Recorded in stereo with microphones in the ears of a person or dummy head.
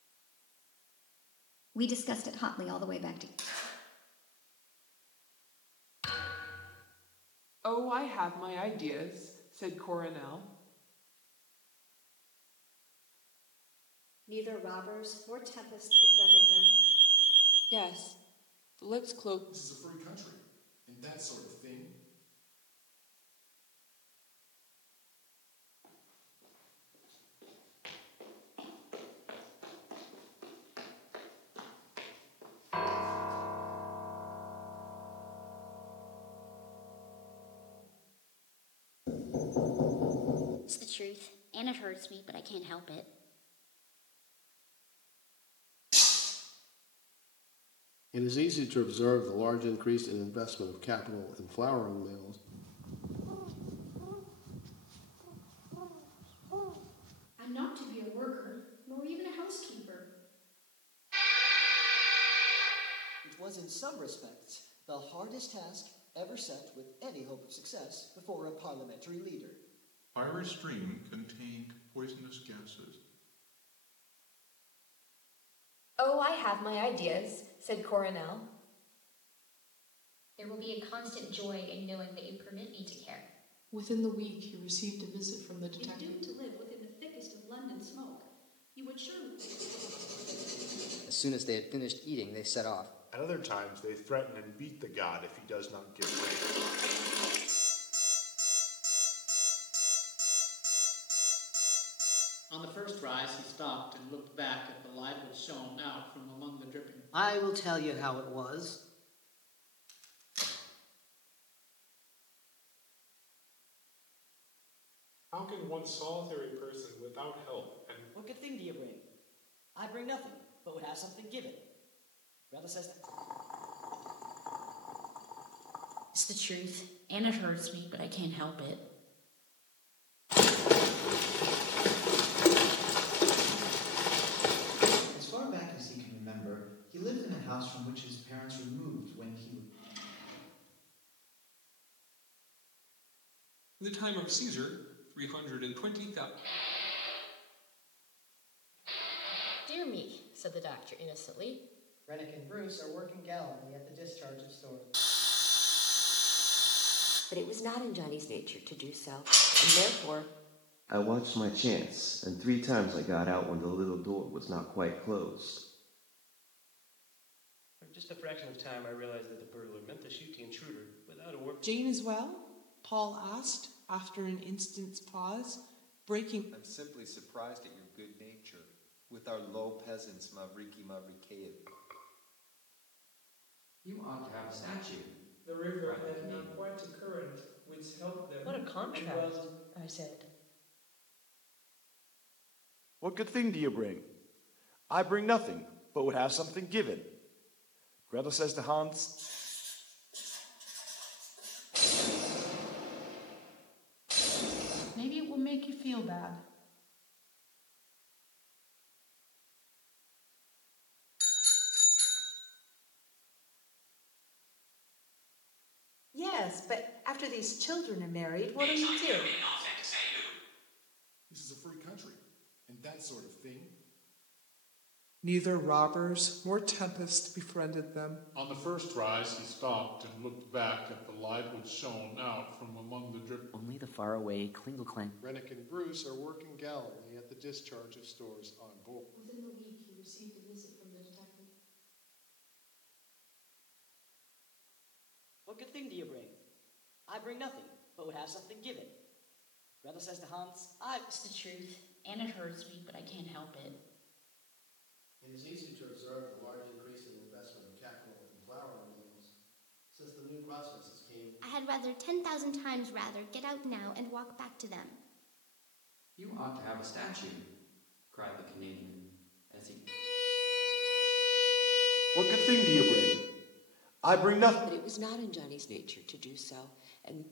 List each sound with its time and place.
1.8 s a woman speaking: 15° left (ahead or behind), 0.6 m
3.4 s a zipper: 75° right (ahead or behind), 5 m
6.0 s a thud: 10° left (ahead or behind), 4 m
7.6 s a woman speaking: 5° right (ahead or behind), 0.9 m
14.3 s a woman speaking: 20° right (ahead or behind), 3 m
15.9 s a fire alarm: 40° right (ahead or behind), 1.6 m
17.7 s a woman speaking: 25° left (ahead or behind), 0.9 m
19.5 s a man speaking: 75° right (ahead or behind), 4 m
25.8 s running footsteps: 40° right (ahead or behind), 7 m
32.7 s a piano: centre (ahead or behind), 4 m
39.1 s knocking: 55° left (ahead or behind), 0.8 m
40.7 s a woman speaking: 35° left (ahead or behind), 0.7 m
45.9 s breaking glass: 60° right (ahead or behind), 9.5 m
48.1 s a man speaking: 30° left (ahead or behind), 0.7 m
52.5 s a bird: 70° right (ahead or behind), 0.9 m
57.4 s a woman speaking: 40° right (ahead or behind), 6 m
61.1 s an alarm: 55° right (ahead or behind), 2.5 m
63.2 s a man speaking: 25° right (ahead or behind), 1.5 m
70.2 s a man speaking: 75° right (ahead or behind), 2 m
76.0 s a woman speaking: 15° left (ahead or behind), 1.5 m
80.4 s a woman speaking: 10° right (ahead or behind), 3.5 m
83.7 s a woman speaking: 40° right (ahead or behind), 3 m
85.8 s a woman speaking: 40° right (ahead or behind), 5.5 m
89.4 s writing: 80° right, 5.5 m
91.1 s a man speaking: 25° left (ahead or behind), 0.8 m
93.1 s a man speaking: 15° left (ahead or behind), 1.1 m
96.0 s a running tap: 15° right (ahead or behind), 1.0 m
97.5 s an alarm clock: 80° right, 6 m
102.5 s a man speaking: 15° left (ahead or behind), 3.5 m
107.1 s a man speaking: 5° left (ahead or behind), 1.1 m
109.9 s a crack: 90° right, 3 m
115.3 s a man speaking: 15° right (ahead or behind), 3 m
118.2 s a man speaking: 35° right (ahead or behind), 1.6 m
123.0 s boiling: centre (ahead or behind), 1.5 m
126.2 s a woman speaking: 50° right (ahead or behind), 1.3 m
130.3 s a rattle: 10° left (ahead or behind), 1.6 m
135.1 s a man speaking: 45° right (ahead or behind), 4.5 m
139.7 s a drawer: 65° right (ahead or behind), 8 m
143.8 s a man speaking: 70° right (ahead or behind), 2 m
146.4 s dishes clattering: 55° right (ahead or behind), 7.5 m
149.7 s a woman speaking: 35° left (ahead or behind), 1.0 m
152.1 s a man speaking: 10° right (ahead or behind), 3.5 m
154.9 s a bell: 25° right (ahead or behind), 1.3 m
157.3 s a woman speaking: 15° left (ahead or behind), 1.1 m
159.3 s a rattle: 65° right (ahead or behind), 6.5 m
160.9 s a man speaking: 10° right (ahead or behind), 0.6 m
167.8 s a man speaking: 10° left (ahead or behind), 2 m
171.6 s a woman speaking: 30° right (ahead or behind), 1.0 m
176.5 s a man speaking: 15° right (ahead or behind), 1.6 m
181.7 s frying: 10° right (ahead or behind), 3 m
183.8 s a man speaking: 75° right (ahead or behind), 5 m
185.4 s a woman speaking: 45° right (ahead or behind), 6.5 m
188.4 s a woman speaking: centre (ahead or behind), 2.5 m
193.0 s a man speaking: 10° right (ahead or behind), 0.6 m
199.2 s writing: 75° right (ahead or behind), 3.5 m
201.7 s an explosion: 35° right (ahead or behind), 4 m
204.9 s a woman speaking: 5° left (ahead or behind), 2.5 m
211.2 s a bicycle bell: 50° right (ahead or behind), 3 m
216.1 s a woman speaking: 15° left (ahead or behind), 1.2 m
218.6 s whispering: 55° right (ahead or behind), 3.5 m
221.3 s a man speaking: 45° right (ahead or behind), 2 m
225.2 s a woman speaking: 45° right (ahead or behind), 0.9 m
228.3 s a man speaking: 25° right (ahead or behind), 2 m
233.5 s a man speaking: 10° left (ahead or behind), 0.5 m
235.2 s a man speaking: centre (ahead or behind), 1.5 m
239.1 s a woman speaking: 30° right (ahead or behind), 5.5 m
245.5 s a man speaking: 5° right (ahead or behind), 1.5 m
251.1 s a woman speaking: 10° left (ahead or behind), 3 m
255.2 s a man speaking: 90° right, 7 m
261.4 s a woman speaking: 55° right (ahead or behind), 0.8 m
266.2 s a man speaking: 75° right (ahead or behind), 4.5 m
269.9 s a violin: centre (ahead or behind), 1.8 m
272.1 s a man speaking: 20° right (ahead or behind), 1.5 m
274.7 s a woman speaking: 20° left (ahead or behind), 0.9 m